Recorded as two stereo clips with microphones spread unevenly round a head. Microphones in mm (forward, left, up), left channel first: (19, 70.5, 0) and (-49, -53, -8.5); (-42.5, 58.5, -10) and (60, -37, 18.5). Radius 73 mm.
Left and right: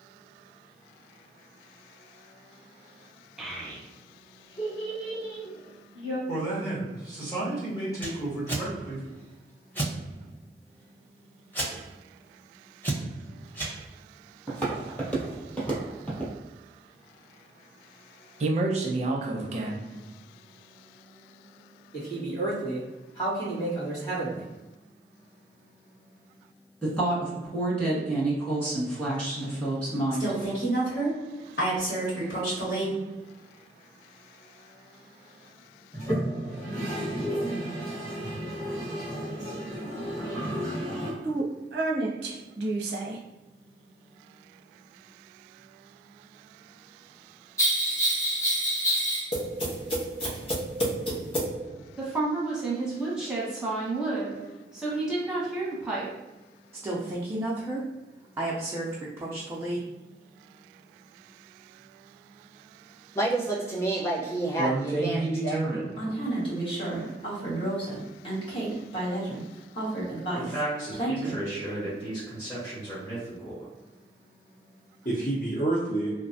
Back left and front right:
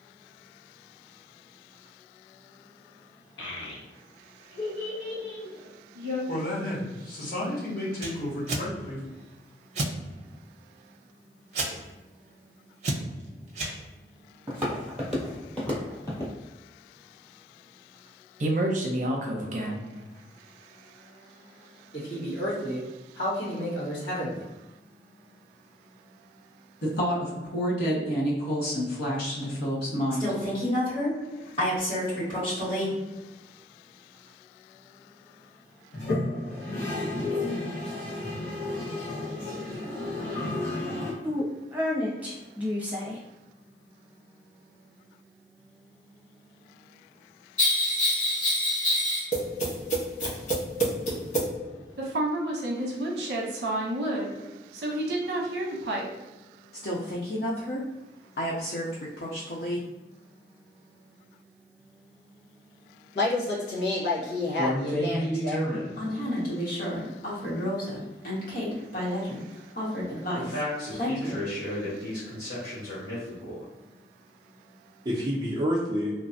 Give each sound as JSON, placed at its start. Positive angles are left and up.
{"t": 3.4, "sound": "a child speaking", "azimuth_deg": 155, "distance_m": 0.7}
{"t": 6.3, "sound": "a man speaking", "azimuth_deg": 125, "distance_m": 1.2}
{"t": 8.0, "sound": "a whoosh", "azimuth_deg": -15, "distance_m": 0.8}
{"t": 14.5, "sound": "footsteps", "azimuth_deg": -10, "distance_m": 1.5}
{"t": 18.4, "sound": "a man speaking", "azimuth_deg": -85, "distance_m": 0.6}
{"t": 21.9, "sound": "a man speaking", "azimuth_deg": 125, "distance_m": 2.0}
{"t": 26.8, "sound": "a woman speaking", "azimuth_deg": 140, "distance_m": 1.5}
{"t": 30.1, "sound": "a woman speaking", "azimuth_deg": 90, "distance_m": 1.8}
{"t": 35.9, "sound": "a toilet flushing", "azimuth_deg": 130, "distance_m": 1.8}
{"t": 41.2, "sound": "a woman speaking", "azimuth_deg": -125, "distance_m": 0.8}
{"t": 47.6, "sound": "a bell", "azimuth_deg": 120, "distance_m": 1.2}
{"t": 49.3, "sound": "tapping", "azimuth_deg": 110, "distance_m": 1.0}
{"t": 52.0, "sound": "a woman speaking", "azimuth_deg": -35, "distance_m": 0.7}
{"t": 56.7, "sound": "a woman speaking", "azimuth_deg": 165, "distance_m": 0.5}
{"t": 63.1, "sound": "a woman speaking", "azimuth_deg": 130, "distance_m": 1.2}
{"t": 64.6, "sound": "a man speaking", "azimuth_deg": 65, "distance_m": 1.3}
{"t": 66.0, "sound": "a woman speaking", "azimuth_deg": 115, "distance_m": 1.4}
{"t": 70.3, "sound": "a man speaking", "azimuth_deg": 125, "distance_m": 1.5}
{"t": 75.0, "sound": "a man speaking", "azimuth_deg": 20, "distance_m": 0.6}